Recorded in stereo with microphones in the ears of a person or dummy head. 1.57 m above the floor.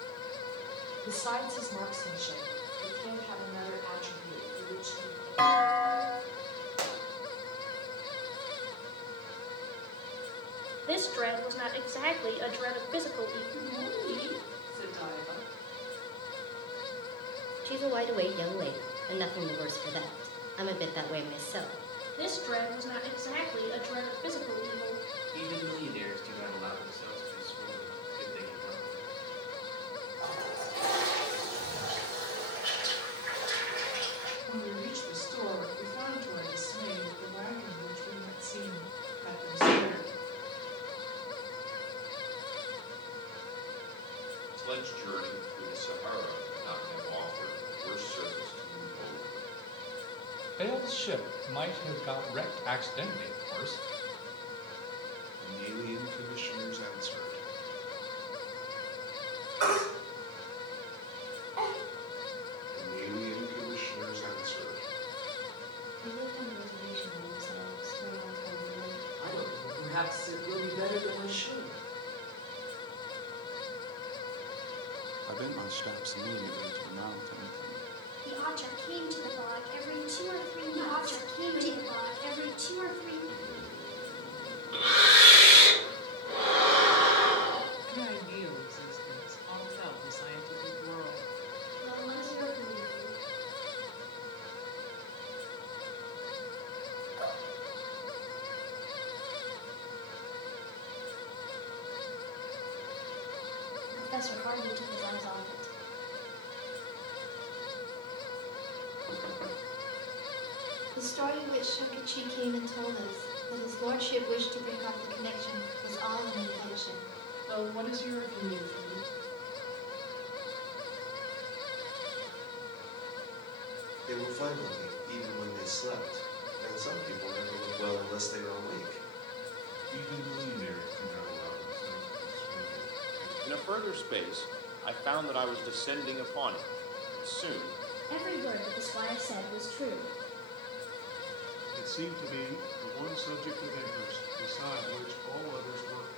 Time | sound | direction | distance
1.0 | a woman speaking | 15° left (ahead or behind) | 0.9 m
5.4 | a clunk | 5° left (ahead or behind) | 1.1 m
6.8 | a gunshot | 65° right (ahead or behind) | 1.2 m
10.9 | a woman speaking | 10° right (ahead or behind) | 0.9 m
13.5 | a woman speaking | 35° right (ahead or behind) | 4 m
17.6 | a woman speaking | 10° right (ahead or behind) | 0.9 m
22.2 | a woman speaking | 60° right (ahead or behind) | 3 m
25.3 | a man speaking | 50° right (ahead or behind) | 2.5 m
30.2 | a toilet flushing | 50° right (ahead or behind) | 1.6 m
34.5 | a woman speaking | 75° right (ahead or behind) | 3 m
39.6 | hammering | 5° left (ahead or behind) | 0.7 m
44.6 | a man speaking | 45° right (ahead or behind) | 3 m
50.6 | a man speaking | 5° left (ahead or behind) | 1.2 m
55.4 | a man speaking | 70° right (ahead or behind) | 1.4 m
59.6 | a baby crying | 55° right (ahead or behind) | 2.5 m
62.7 | a man speaking | 45° right (ahead or behind) | 3.5 m
66.0 | a woman speaking | 35° right (ahead or behind) | 4.5 m
69.2 | a woman speaking | 55° right (ahead or behind) | 4 m
75.3 | a man speaking | 75° right (ahead or behind) | 0.6 m
78.2 | a woman speaking | 40° right (ahead or behind) | 2 m
80.8 | a woman speaking | 50° right (ahead or behind) | 3 m
83.3 | breathing | 30° right (ahead or behind) | 4 m
87.9 | a woman speaking | 65° left (ahead or behind) | 0.9 m
91.8 | a woman speaking | 80° right | 2 m
97.2 | dripping | 25° right (ahead or behind) | 3.5 m
103.9 | a woman speaking | 45° right (ahead or behind) | 1.6 m
109.1 | knocking | 55° right (ahead or behind) | 1.4 m
111.0 | a woman speaking | 85° right | 2.5 m
117.5 | a woman speaking | 50° right (ahead or behind) | 1.3 m
124.1 | a man speaking | 55° right (ahead or behind) | 3 m
129.9 | a man speaking | 75° right (ahead or behind) | 3.5 m
133.4 | a man speaking | 25° right (ahead or behind) | 0.6 m
138.1 | a woman speaking | 25° right (ahead or behind) | 0.8 m
141.7 | a man speaking | 20° right (ahead or behind) | 1.3 m